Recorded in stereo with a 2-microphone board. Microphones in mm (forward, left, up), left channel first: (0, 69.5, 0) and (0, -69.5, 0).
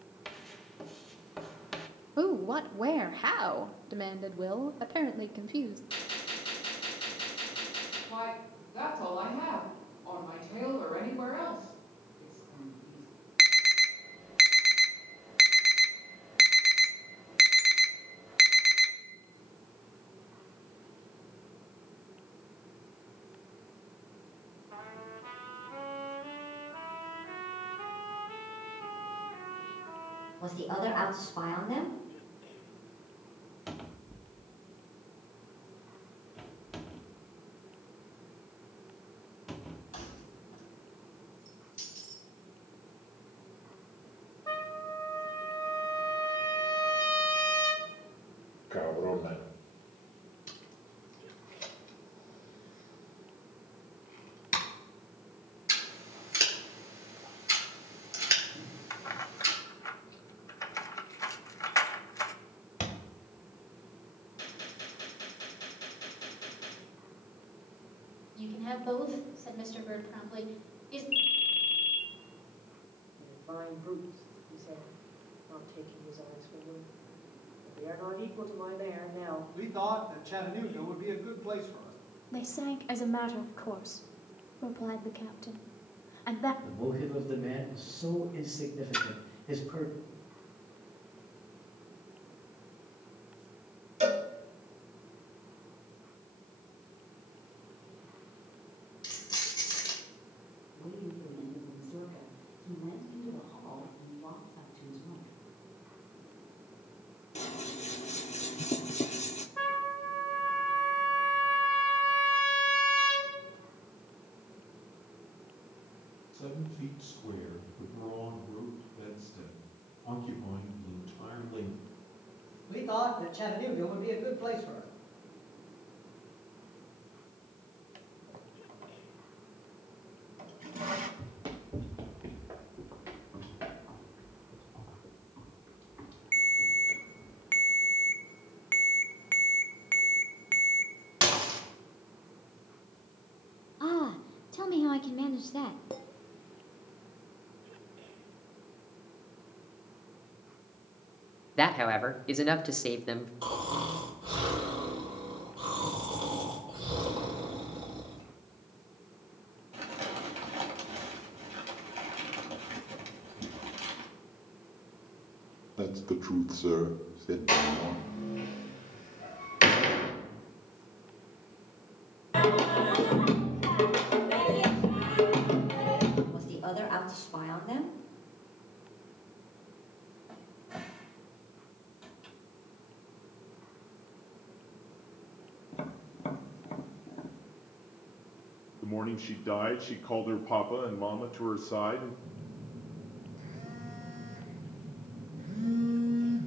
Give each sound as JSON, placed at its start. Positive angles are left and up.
{"t": 0.2, "sound": "writing", "side_deg": 0, "distance_m": 0.9}
{"t": 2.2, "sound": "a woman speaking", "side_deg": -30, "distance_m": 0.6}
{"t": 5.9, "sound": "a gunshot", "side_deg": 40, "distance_m": 6.0}
{"t": 8.1, "sound": "a woman speaking", "side_deg": 40, "distance_m": 5.5}
{"t": 13.4, "sound": "an alarm", "side_deg": -5, "distance_m": 0.9}
{"t": 24.7, "sound": "a trumpet", "side_deg": -35, "distance_m": 3.5}
{"t": 30.4, "sound": "a woman speaking", "side_deg": 30, "distance_m": 5.5}
{"t": 33.7, "sound": "a cupboard door", "side_deg": 0, "distance_m": 0.8}
{"t": 39.9, "sound": "keys jangling", "side_deg": 75, "distance_m": 3.5}
{"t": 44.5, "sound": "a trumpet", "side_deg": 30, "distance_m": 1.6}
{"t": 48.7, "sound": "a man speaking", "side_deg": 50, "distance_m": 1.1}
{"t": 50.5, "sound": "tape being pulled", "side_deg": 75, "distance_m": 2.5}
{"t": 55.7, "sound": "scissors", "side_deg": -20, "distance_m": 2.5}
{"t": 58.9, "sound": "keys jangling", "side_deg": 25, "distance_m": 0.6}
{"t": 62.8, "sound": "a thud", "side_deg": 60, "distance_m": 1.3}
{"t": 64.4, "sound": "a gunshot", "side_deg": 30, "distance_m": 3.5}
{"t": 68.4, "sound": "a woman speaking", "side_deg": 5, "distance_m": 3.5}
{"t": 71.1, "sound": "a ringtone", "side_deg": 55, "distance_m": 0.9}
{"t": 73.2, "sound": "a woman speaking", "side_deg": -25, "distance_m": 2.5}
{"t": 79.5, "sound": "a man speaking", "side_deg": -25, "distance_m": 4.0}
{"t": 82.3, "sound": "a woman speaking", "side_deg": 20, "distance_m": 1.1}
{"t": 86.6, "sound": "a man speaking", "side_deg": -5, "distance_m": 5.5}
{"t": 88.9, "sound": "a splash", "side_deg": 5, "distance_m": 1.0}
{"t": 94.0, "sound": "a cowbell", "side_deg": -55, "distance_m": 1.7}
{"t": 99.0, "sound": "keys jangling", "side_deg": 30, "distance_m": 2.0}
{"t": 100.8, "sound": "a woman speaking", "side_deg": 25, "distance_m": 5.5}
{"t": 107.3, "sound": "scissors", "side_deg": 55, "distance_m": 0.7}
{"t": 109.6, "sound": "a trumpet", "side_deg": 10, "distance_m": 6.0}
{"t": 116.3, "sound": "a man speaking", "side_deg": 45, "distance_m": 5.5}
{"t": 122.7, "sound": "a man speaking", "side_deg": 25, "distance_m": 5.5}
{"t": 128.0, "sound": "a toilet flushing", "side_deg": -75, "distance_m": 1.1}
{"t": 131.2, "sound": "running footsteps", "side_deg": -40, "distance_m": 1.5}
{"t": 136.3, "sound": "a ringtone", "side_deg": 15, "distance_m": 0.5}
{"t": 141.2, "sound": "dishes clattering", "side_deg": -35, "distance_m": 1.6}
{"t": 143.8, "sound": "a woman speaking", "side_deg": 30, "distance_m": 0.6}
{"t": 145.9, "sound": "a clink", "side_deg": 35, "distance_m": 0.5}
{"t": 151.6, "sound": "a man speaking", "side_deg": 5, "distance_m": 0.6}
{"t": 153.4, "sound": "snoring", "side_deg": -40, "distance_m": 4.0}
{"t": 159.7, "sound": "crumpling", "side_deg": -55, "distance_m": 1.9}
{"t": 165.8, "sound": "a man speaking", "side_deg": -30, "distance_m": 1.1}
{"t": 167.5, "sound": "a door slam", "side_deg": 70, "distance_m": 1.5}
{"t": 172.3, "sound": "singing", "side_deg": 60, "distance_m": 1.1}
{"t": 176.3, "sound": "a woman speaking", "side_deg": 45, "distance_m": 2.5}
{"t": 180.3, "sound": "a cupboard door", "side_deg": -5, "distance_m": 1.3}
{"t": 185.7, "sound": "tapping", "side_deg": 50, "distance_m": 0.8}
{"t": 188.8, "sound": "a man speaking", "side_deg": 25, "distance_m": 0.7}
{"t": 192.2, "sound": "a phone buzzing", "side_deg": -65, "distance_m": 2.5}